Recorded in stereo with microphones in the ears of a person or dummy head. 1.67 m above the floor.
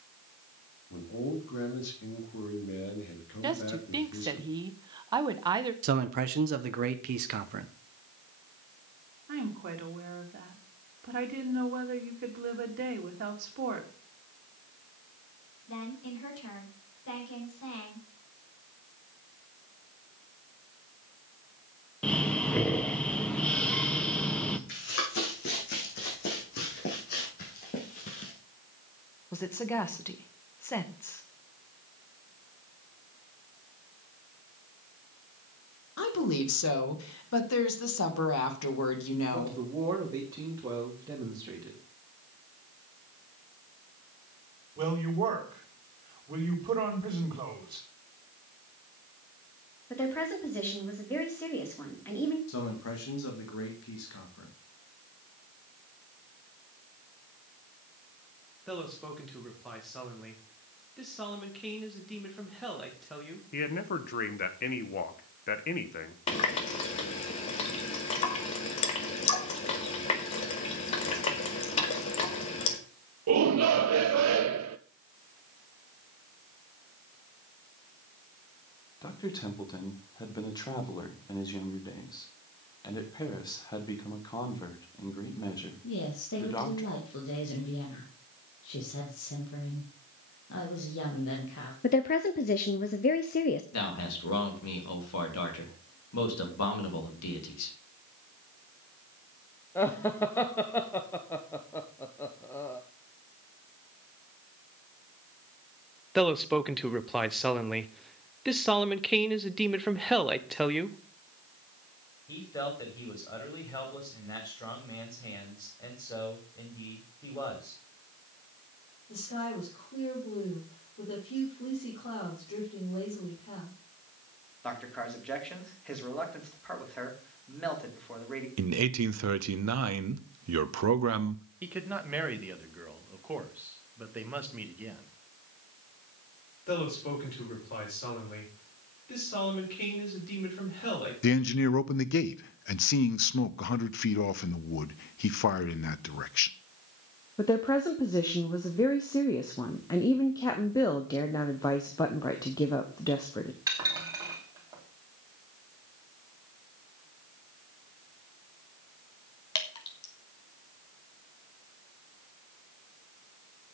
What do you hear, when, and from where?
0.9 s a man speaking: 60° left (ahead or behind), 3 m
3.4 s a woman speaking: 20° right (ahead or behind), 1.0 m
5.8 s a man speaking: 40° right (ahead or behind), 0.8 m
9.3 s a woman speaking: 50° right (ahead or behind), 2.5 m
15.7 s a woman speaking: 70° left (ahead or behind), 5.5 m
22.0 s breathing: 5° left (ahead or behind), 1.0 m
24.7 s running footsteps: 55° left (ahead or behind), 6 m; by 28.3 s 30° left (ahead or behind), 2.5 m
29.3 s a woman speaking: 10° left (ahead or behind), 1.2 m
36.0 s a woman speaking: 75° left (ahead or behind), 2 m
39.3 s a man speaking: 20° right (ahead or behind), 3 m
44.8 s a woman speaking: 25° right (ahead or behind), 4 m
49.9 s a woman speaking: 10° left (ahead or behind), 3.5 m
52.5 s a man speaking: 70° left (ahead or behind), 1.9 m
58.7 s a man speaking: centre (ahead or behind), 2.5 m
63.5 s a man speaking: 45° left (ahead or behind), 1.3 m
66.3 s a running tap: 30° left (ahead or behind), 1.2 m
73.3 s a shout: 80° right, 0.6 m
79.0 s a man speaking: 20° left (ahead or behind), 2 m
85.8 s a woman speaking: 65° left (ahead or behind), 2.5 m
91.8 s a woman speaking: 45° left (ahead or behind), 0.8 m
93.7 s a man speaking: 85° left, 3 m
99.8 s laughter: 10° left (ahead or behind), 1.1 m
106.2 s a man speaking: 5° right (ahead or behind), 0.8 m
112.3 s a man speaking: 20° left (ahead or behind), 4.5 m
119.1 s a woman speaking: 55° left (ahead or behind), 5 m
124.6 s a man speaking: 5° left (ahead or behind), 3.5 m
128.6 s a man speaking: 75° right (ahead or behind), 0.7 m
131.6 s a man speaking: 10° right (ahead or behind), 1.6 m
136.7 s a man speaking: 45° left (ahead or behind), 5.5 m
141.2 s a man speaking: 55° left (ahead or behind), 0.6 m
147.4 s a woman speaking: 20° left (ahead or behind), 0.9 m
153.7 s dishes clattering: 20° right (ahead or behind), 3 m
159.6 s dripping: 20° left (ahead or behind), 0.9 m